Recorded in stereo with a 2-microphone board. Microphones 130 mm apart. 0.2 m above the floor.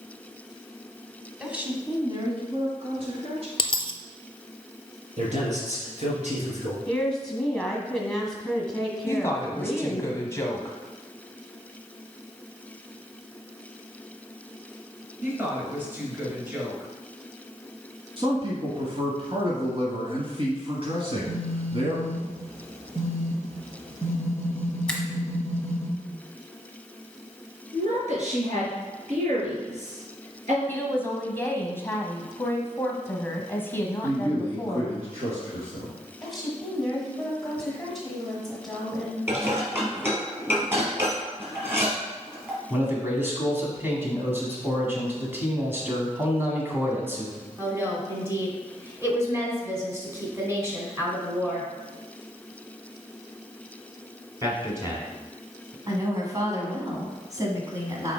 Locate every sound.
1.4 s a woman speaking: 5° right (ahead or behind), 1.2 m; by 3.5 s 55° right (ahead or behind), 2 m
3.6 s a dropped coin: 45° left (ahead or behind), 0.5 m
5.2 s a man speaking: 60° right (ahead or behind), 2.5 m
6.9 s a woman speaking: 5° left (ahead or behind), 1.5 m
9.1 s a woman speaking: 20° left (ahead or behind), 1.0 m
15.2 s a woman speaking: 15° right (ahead or behind), 3 m
18.2 s a man speaking: 45° right (ahead or behind), 1.4 m
21.1 s a phone buzzing: 70° right (ahead or behind), 2.5 m
24.9 s a finger snap: 5° left (ahead or behind), 1.0 m
27.7 s a woman speaking: 65° right (ahead or behind), 2.5 m
30.7 s a woman speaking: 15° left (ahead or behind), 1.0 m
34.0 s a man speaking: 60° right (ahead or behind), 3 m
36.2 s a woman speaking: centre (ahead or behind), 1.2 m
39.3 s dishes clattering: 15° right (ahead or behind), 2.5 m
42.7 s a man speaking: 15° right (ahead or behind), 1.6 m
47.6 s a woman speaking: 20° right (ahead or behind), 1.9 m
54.4 s a man speaking: 25° right (ahead or behind), 1.4 m
55.9 s a woman speaking: 30° right (ahead or behind), 1.6 m